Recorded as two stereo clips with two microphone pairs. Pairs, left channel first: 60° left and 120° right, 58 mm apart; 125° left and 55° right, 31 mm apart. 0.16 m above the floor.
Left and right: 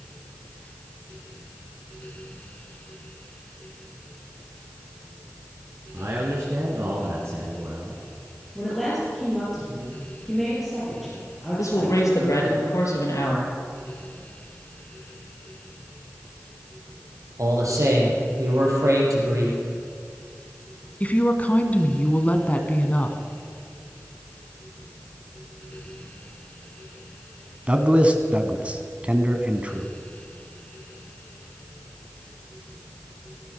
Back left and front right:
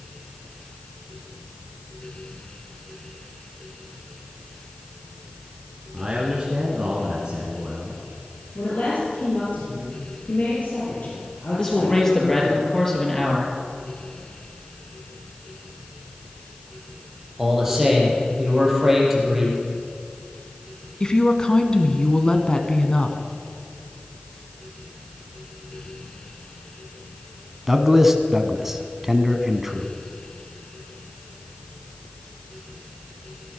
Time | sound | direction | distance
5.9 | a man speaking | 110° right | 2.5 m
8.6 | a woman speaking | 150° left | 5 m
11.6 | a man speaking | 50° left | 4 m
17.4 | a man speaking | 135° right | 5 m
21.0 | a woman speaking | 90° left | 1.3 m
27.7 | a man speaking | 120° right | 1.2 m